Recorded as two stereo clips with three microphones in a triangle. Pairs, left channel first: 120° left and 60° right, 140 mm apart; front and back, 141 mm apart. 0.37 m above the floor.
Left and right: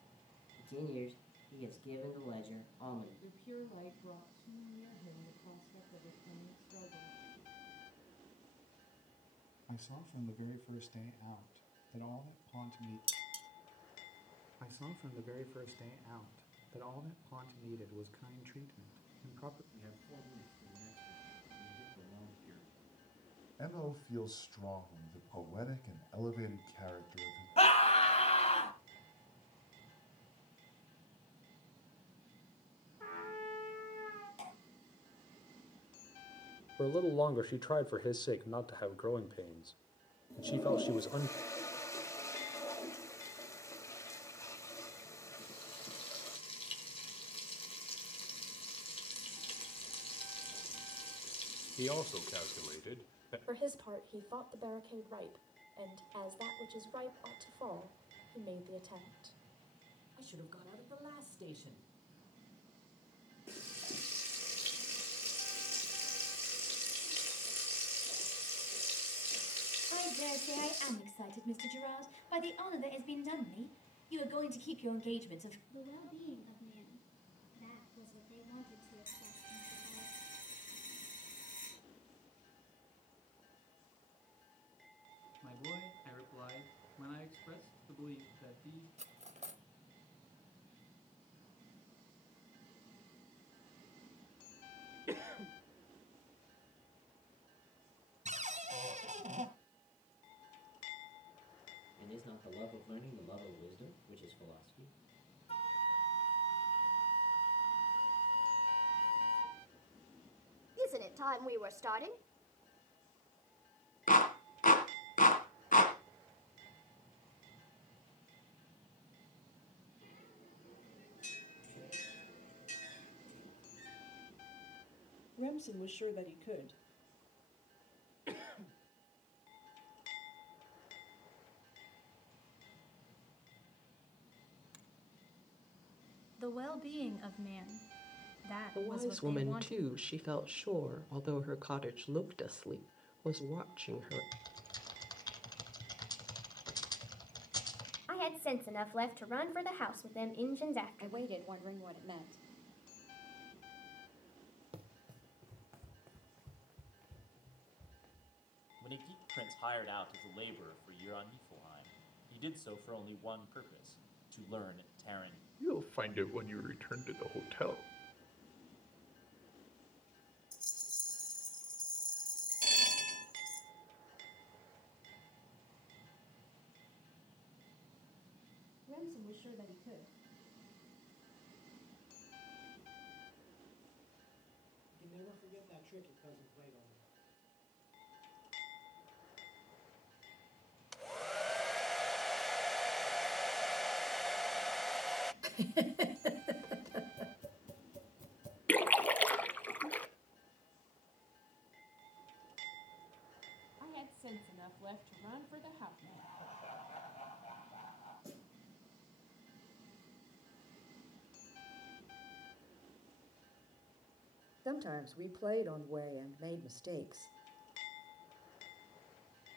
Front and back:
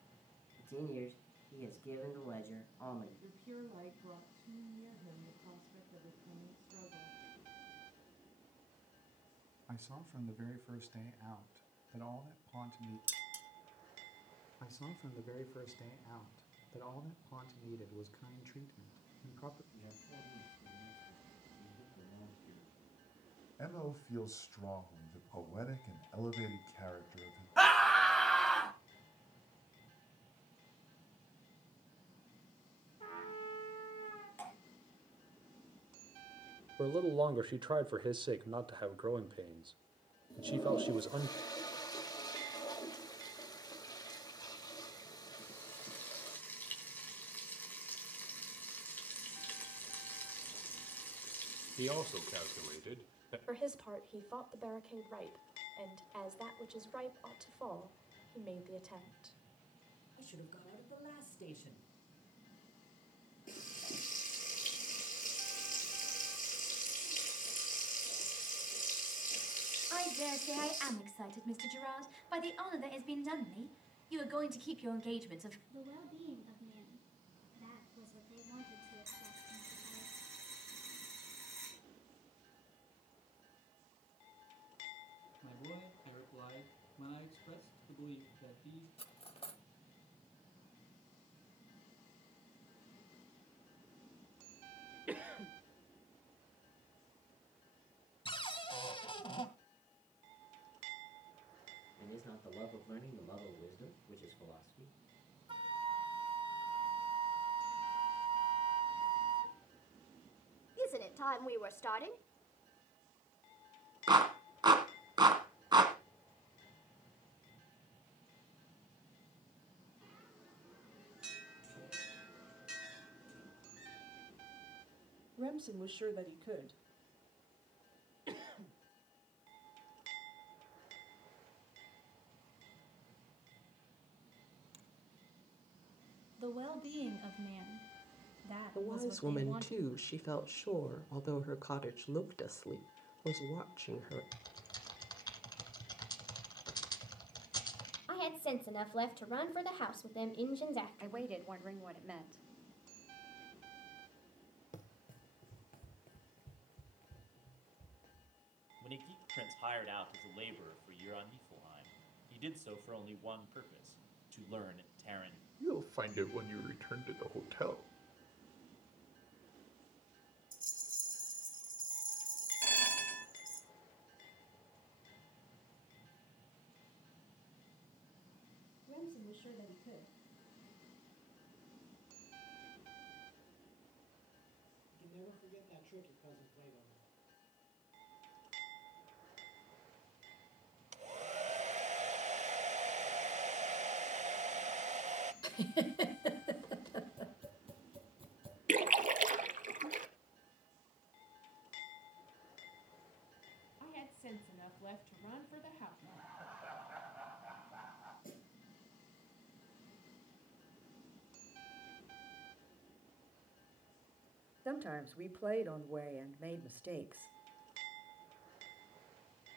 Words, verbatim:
In ten years, he has given the ledger almond. The pure light brought too near him the prospect of a permanent struggle. I saw from the very first day out that all that Pont needed. I saw from the very first day out that all that Pont needed was kind treatment and proper. You have four weeks for the next one. You get the last year. M O feels strongly the poetic and elevated character of his. Ah! For a little longer, she tried for his sake not to have growing pains, and she felt she was un. He also calculated that for his part he thought the barricade ripe, and as that which is ripe ought to fall, he made the attempt. I should have got out at the last station. I dare say I am excited, Mister Gerard, by the honour that has been done me. You are going to keep your engagement of the well-being of man. That was what they wanted to expect, Mister Harris. My boy, I replied, when I expressed the belief that these... And is not the love of learning the love of wisdom, which is philosophy? Isn't it time we were starting? Remsen was sure that he could. The well-being of man. That the was wise woman, too, she felt sure, although her cottage looked asleep, was watching her. I had sense enough left to run for the house with them engines after. I waited, wondering what it meant. When a geek prince hired out as a laborer for a year on Niflheim, he did so for only one purpose, to learn Terran. You'll find it when you return to the hotel. Remsen was sure that he could. You can never forget that trick your cousin played on me. I had sense enough left to run for the house. Sometimes we played on the way and made mistakes.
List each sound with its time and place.
0.6 s a man speaking: 75° left, 4.5 m
3.2 s a woman speaking: 140° left, 3 m
9.7 s a man speaking: 110° left, 2 m
13.1 s dishes clattering: 105° right, 1.4 m
14.6 s a man speaking: 15° right, 1.4 m
19.7 s a man speaking: 25° left, 6 m
23.6 s a man speaking: 65° left, 2 m
27.6 s a scream: 90° left, 2.5 m
33.0 s a trumpet: 45° left, 8.5 m
34.4 s dripping: 75° left, 4.5 m
36.8 s a man speaking: 155° left, 1.0 m
40.3 s a toilet flushing: 55° left, 1.0 m
45.4 s frying: 75° left, 3 m
51.8 s a man speaking: 160° left, 1.7 m
53.5 s a woman speaking: 100° right, 1.8 m
60.2 s a man speaking: 5° right, 4 m
63.5 s frying: 15° left, 8.5 m
69.9 s a woman speaking: 95° left, 3 m
75.7 s a woman speaking: 140° left, 4 m
79.1 s a dropped coin: 110° left, 3.5 m
85.4 s a man speaking: 40° left, 4 m
89.0 s cutlery clinking: 40° right, 1.1 m
95.1 s a cough: 115° right, 1.3 m
98.2 s a cupboard door: 45° right, 2.0 m
102.0 s a man speaking: 70° left, 5.5 m
105.5 s a flute: 140° left, 1.8 m
110.8 s a woman speaking: 40° right, 1.0 m
114.1 s a clap: 120° left, 2.5 m
120.0 s a bell: 95° left, 5.5 m
125.4 s a woman speaking: 135° left, 2.0 m
128.3 s a cough: 135° right, 2.0 m
134.7 s a finger snap: 145° right, 3 m
136.4 s a woman speaking: 155° right, 1.9 m
138.8 s a woman speaking: 5° left, 1.2 m
144.3 s typing on a keyboard: 60° left, 1.4 m
148.1 s a woman speaking: 45° left, 1.7 m
151.0 s a woman speaking: 100° right, 1.4 m
154.7 s running footsteps: 20° right, 1.0 m; by 158.3 s 25° left, 4 m
158.8 s a man speaking: 170° left, 1.7 m
165.6 s a man speaking: 175° right, 1.1 m
170.5 s a rattle: straight behind, 2.5 m
172.6 s a bell: 75° right, 0.9 m
178.9 s a woman speaking: 10° left, 2 m
184.9 s a man speaking: 30° left, 9.5 m
190.9 s a hair dryer: 150° right, 0.6 m
195.4 s a giggle: 20° right, 1.5 m
197.2 s tapping: 135° left, 3 m
198.7 s a splash: 160° right, 0.8 m
203.8 s a woman speaking: 10° right, 1.9 m
206.0 s laughter: 100° left, 2.5 m
208.2 s a snare drum: 5° left, 8 m
214.7 s a woman speaking: 110° right, 1.5 m